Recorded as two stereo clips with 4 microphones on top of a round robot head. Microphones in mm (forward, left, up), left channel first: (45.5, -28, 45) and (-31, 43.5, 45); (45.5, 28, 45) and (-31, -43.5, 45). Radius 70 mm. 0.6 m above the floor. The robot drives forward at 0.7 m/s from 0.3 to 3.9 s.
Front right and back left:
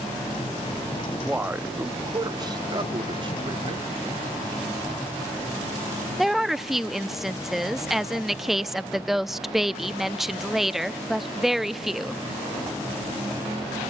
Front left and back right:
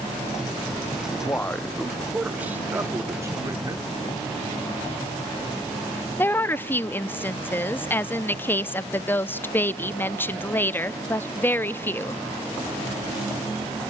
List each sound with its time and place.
1.1 s a man speaking: 55° left, 1.0 m; by 3.8 s 170° left, 1.9 m
6.2 s a woman speaking: 55° left, 0.5 m